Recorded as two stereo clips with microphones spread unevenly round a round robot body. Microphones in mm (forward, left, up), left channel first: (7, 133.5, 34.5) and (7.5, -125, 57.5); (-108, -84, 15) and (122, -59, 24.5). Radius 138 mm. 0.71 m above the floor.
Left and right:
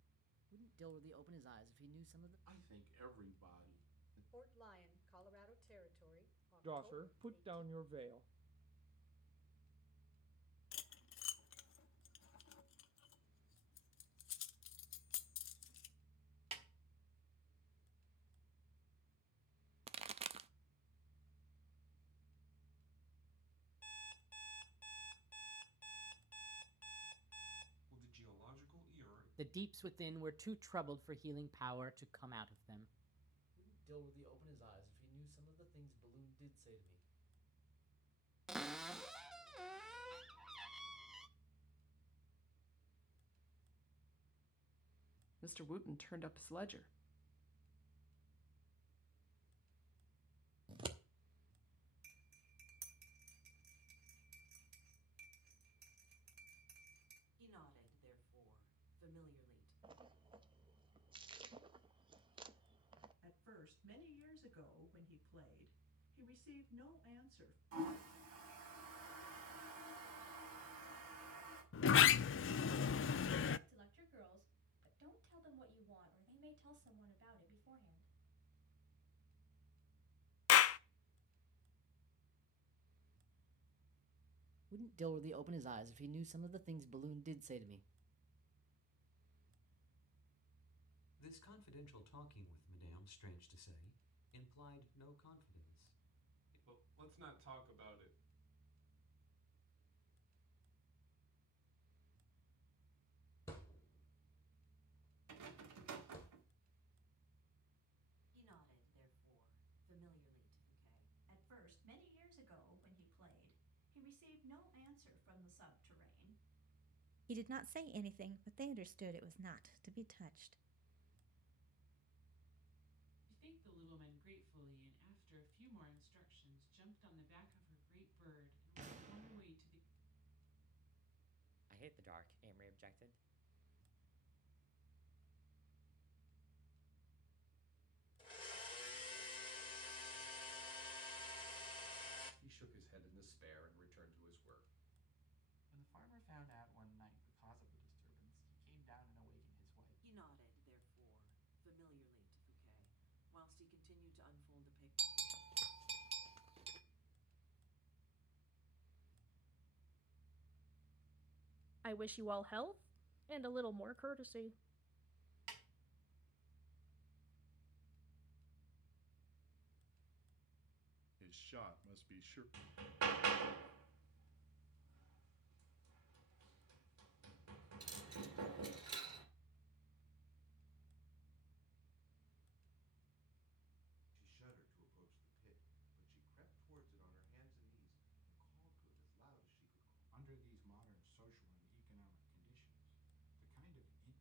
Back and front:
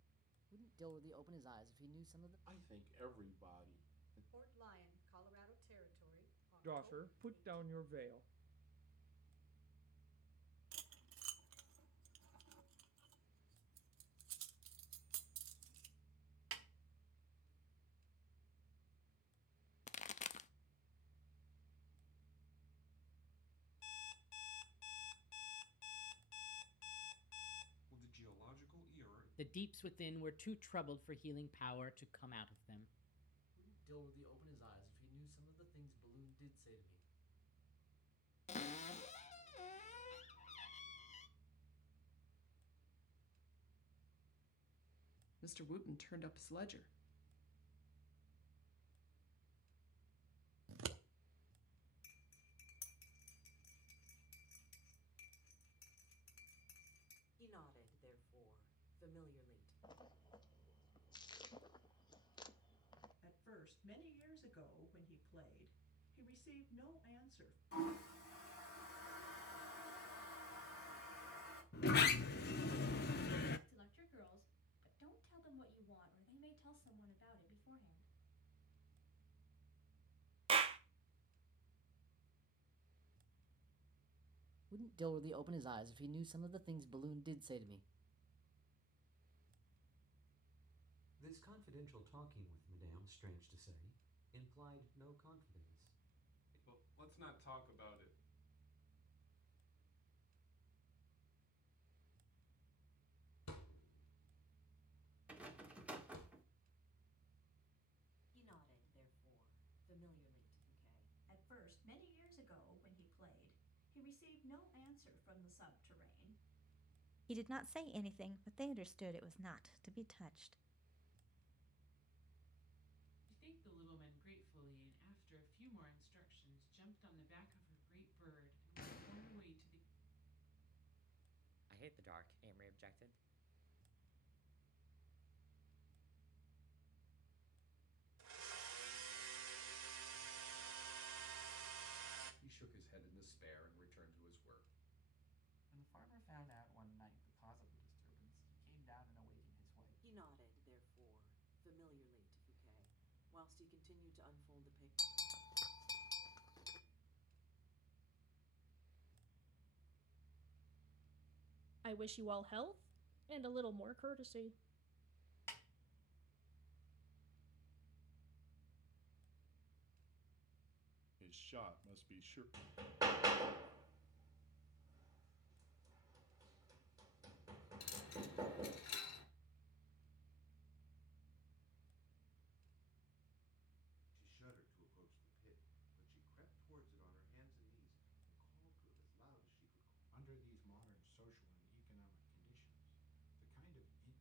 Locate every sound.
0.5 s a man speaking: 65° right, 0.8 m
2.5 s a man speaking: 70° right, 2 m
4.3 s a woman speaking: 5° left, 2.5 m
6.6 s a woman speaking: 20° right, 0.6 m
10.7 s cutlery clinking: 50° left, 0.6 m
16.5 s a snare drum: 20° right, 1.5 m
19.9 s a pop: 150° right, 0.5 m
23.8 s an alarm clock: 175° left, 1.0 m
27.9 s a man speaking: 130° right, 4 m
29.4 s a man speaking: 165° right, 0.6 m
33.6 s a man speaking: 155° right, 3 m
38.5 s a cupboard door: 175° left, 0.7 m
45.4 s a woman speaking: 165° left, 1.0 m
50.7 s scissors: 15° right, 1.0 m
52.0 s cutlery clinking: 145° right, 2.5 m
57.4 s a woman speaking: 95° right, 3.5 m
59.8 s a splash: 145° right, 0.7 m
63.2 s a woman speaking: 135° right, 7.5 m
67.7 s a toilet flushing: 130° right, 6.5 m
71.7 s a sliding door: 135° left, 0.5 m
73.7 s a woman speaking: 140° right, 5 m
80.5 s a clap: 75° left, 0.6 m
84.7 s a man speaking: 50° right, 0.8 m
91.2 s a man speaking: 85° left, 3 m
96.7 s a man speaking: 135° right, 5 m
103.5 s a thud: 170° left, 1.8 m
105.3 s a rattle: 80° right, 2 m
108.3 s a woman speaking: 115° right, 5.5 m
111.3 s a woman speaking: 125° right, 8 m
117.3 s a woman speaking: 85° right, 0.7 m
123.3 s a woman speaking: 135° right, 6 m
128.8 s an explosion: 150° right, 1.3 m
131.7 s a man speaking: 35° right, 0.9 m
138.2 s a blender: 20° left, 2.5 m
142.4 s a man speaking: 135° right, 3.5 m
145.7 s a man speaking: 100° right, 4.5 m
150.0 s a woman speaking: 70° right, 2.5 m
155.0 s a bell: 135° right, 0.8 m
161.8 s a woman speaking: straight ahead, 0.5 m
165.5 s a snare drum: 95° right, 3 m
171.2 s a man speaking: 50° right, 1.5 m
172.5 s hammering: 70° right, 2 m
177.8 s a dropped coin: 165° right, 2.5 m
184.2 s a man speaking: 140° right, 4.5 m
190.1 s a man speaking: 115° right, 7.5 m